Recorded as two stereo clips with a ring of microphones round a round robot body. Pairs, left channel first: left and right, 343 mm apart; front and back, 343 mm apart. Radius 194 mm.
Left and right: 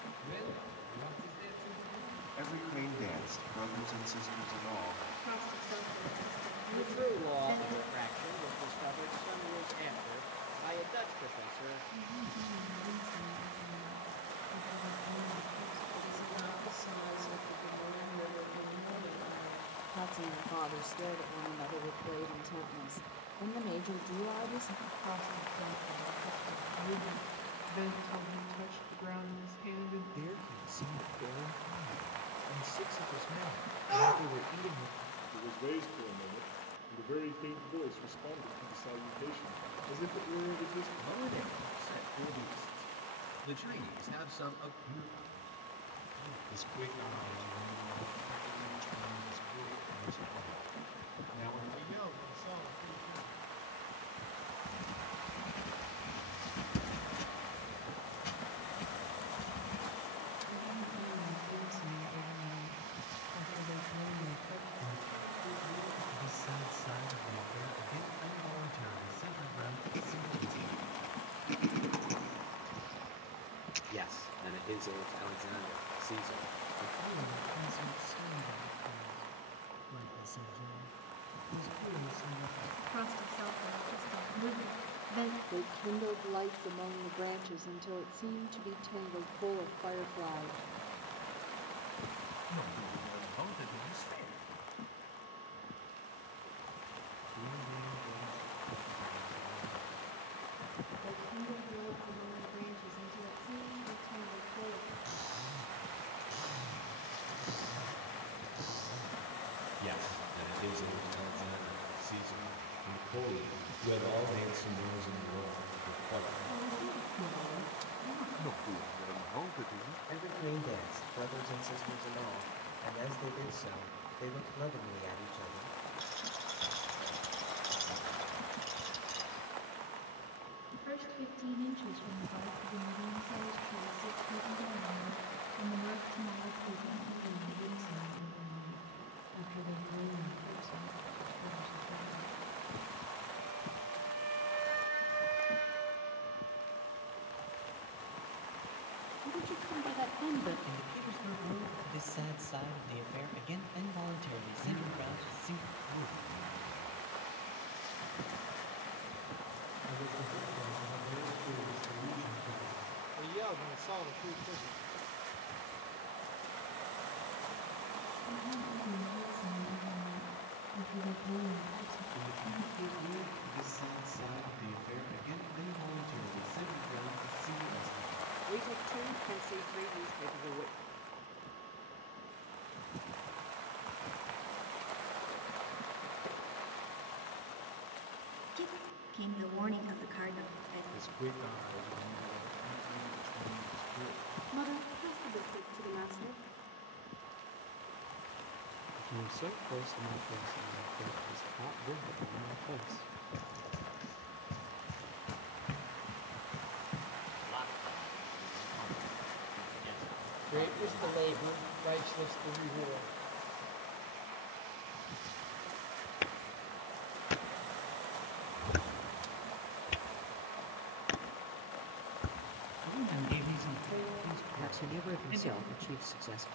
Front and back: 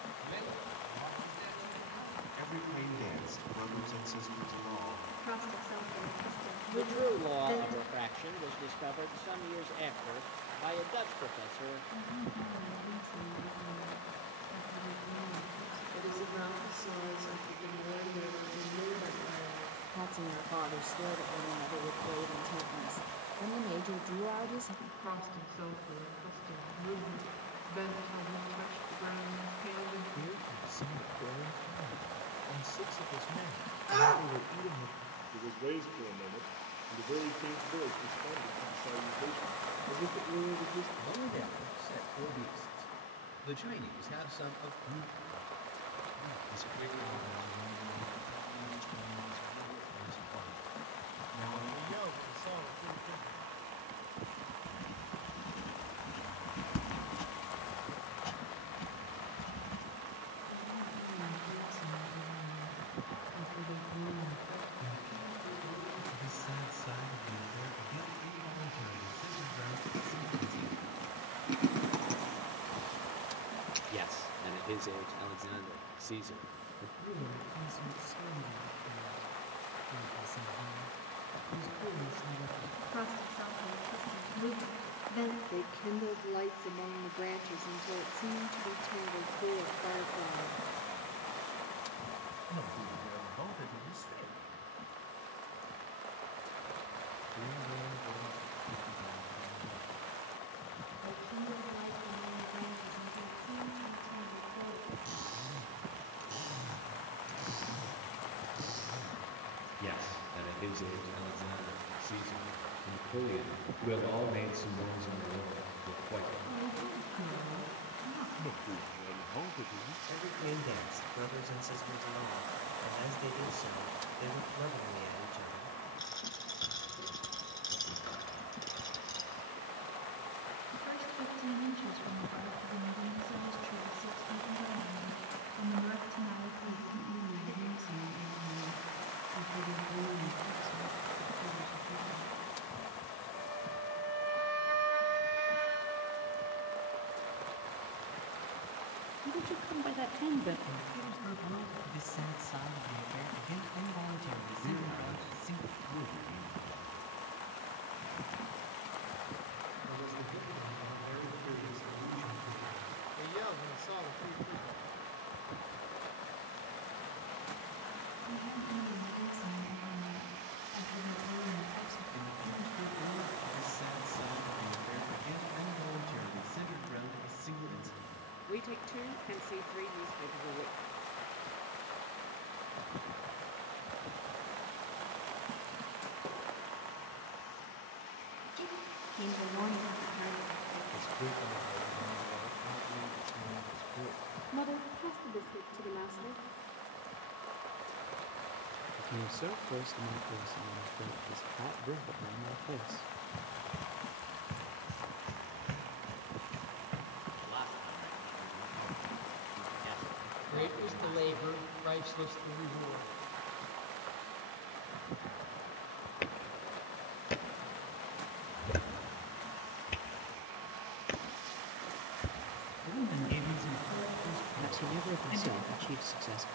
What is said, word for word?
Every crane danced, brothers and sisters of all. The true law of refraction was discovered some years after by a Dutch professor. It is about the size of the divine image and moving iron. Patsy and her father stared at one another with grave intentness. Then the Major drew out his hand. Crossed himself on the custom movement. Bent till he touched the ground with hand and there he was seen bearing Conrad and six of his men, and as they were eating with him. It was raised for a moment, and a very faint voice responded to the salutation, as if it were the distant. Lower down, said Cornelius. The Chinese have some of you. His quick eyes roamed along each one of his full-faced heart. Now under the yoke and so through him. After they turned their cup, and the pews were filled. This sad side of the affair again involuntarily centered round simplicity. Yes, and at his age, Alexander, Caesar. The little consummate started in the prayers. Michael Saint John was curious and reticent. Crossed himself on the custom movement. Then they kindled lights among the branches until it seemed to be tangled full of fireflies. No, we will warn both of you this way. Three rain goes They kindled lights among the branches until it seemed to be tangled full of Yes, and at his age, Alexander, Caesar, and Napoleon, who had all made some noise in the war, were quite No, we are allowed to do. Every crane danced, brothers and sisters and all, and as they did so, they looked lovingly at each other. The first fifteen inches from the bike of a medium-sized tree six feet into the hollow, and the North Tenaya people eating ginseng in the morning, after their glowing cups marked the quarters of victory. How did you come by that phone book? In the Petersburg World, this sad side of the affair again involuntarily centered round a single group. I was informed of a very curious illusion today. They yelled and saw the three prisoners. They were eating ginseng in the morning, after their glowing cups. In the Petersburg World, this sad side of the affair again involuntarily centered round a single incident. We take two and see three newspapers a week. Came to warn him of the carnival. His quick eyes roamed along eagerly the Chinese group. Mother, pass the biscuit to the master. If you are so close to my face and my foot, this hot drink upon my face. Great is the labor, priceless the reward. The woman gave me some cold toast. Perhaps he never himself achieved success.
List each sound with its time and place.
0.2 s a man speaking: 160° right, 3.5 m
2.4 s a man speaking: 5° left, 2.5 m
5.1 s a woman speaking: 50° right, 6.5 m
6.8 s a man speaking: 130° right, 1.0 m
11.9 s a woman speaking: 55° right, 6 m
15.9 s a woman speaking: 95° right, 7.5 m
19.9 s a woman speaking: 140° left, 1.2 m
24.9 s a woman speaking: 95° right, 5.5 m
30.1 s a man speaking: 45° right, 1.4 m
33.9 s a shout: 150° right, 1.5 m
35.3 s a man speaking: 130° left, 1.0 m
41.0 s a man speaking: 55° right, 2 m
44.9 s a man speaking: 120° right, 2 m
46.5 s a man speaking: 20° left, 2.5 m
51.7 s a man speaking: 135° right, 1.9 m
54.6 s writing: 25° left, 1.4 m
60.5 s a woman speaking: 25° right, 1.9 m
64.8 s a man speaking: 40° right, 5.5 m
69.8 s chewing: 105° right, 5.5 m
73.9 s a man speaking: 155° right, 0.9 m
77.0 s a man speaking: 40° right, 6 m
82.8 s a woman speaking: 45° right, 5 m
85.5 s a woman speaking: 30° right, 0.8 m
92.5 s a man speaking: 50° left, 2.5 m
97.3 s a man speaking: 75° right, 6.5 m
101.0 s a woman speaking: 135° right, 5 m
105.0 s cutlery clinking: 115° right, 3.5 m
109.8 s a man speaking: 85° right, 8 m
116.5 s a woman speaking: 135° right, 5 m
118.4 s a man speaking: 25° left, 0.8 m
120.1 s a man speaking: 165° left, 1.9 m
126.0 s a dropped coin: 80° right, 3 m
130.7 s a woman speaking: 135° right, 5 m
136.6 s a woman speaking: 110° right, 6 m
143.3 s a flute: 130° right, 1.5 m
149.2 s a woman speaking: 145° right, 1.2 m
150.7 s a man speaking: 20° right, 2.5 m
154.6 s a man speaking: 80° right, 7 m
159.9 s a man speaking: 150° right, 7.5 m
163.2 s a man speaking: 25° right, 1.5 m
168.3 s a woman speaking: 165° right, 4 m
172.1 s a man speaking: 125° right, 7.5 m
178.5 s a woman speaking: 20° right, 0.8 m
186.2 s a splash: 100° right, 8 m
188.6 s a woman speaking: 35° right, 4 m
190.9 s a man speaking: 55° right, 1.9 m
194.5 s a woman speaking: 55° right, 1.4 m
199.0 s a man speaking: 140° right, 0.9 m
203.3 s running footsteps: 85° left, 1.2 m; by 207.1 s 170° left, 1.9 m
207.4 s a man speaking: 125° right, 4.5 m
210.5 s a woman speaking: 25° right, 1.8 m
216.2 s a clap: 60° left, 1.3 m
222.8 s a man speaking: 50° right, 8.5 m
224.5 s a man speaking: 160° right, 1.0 m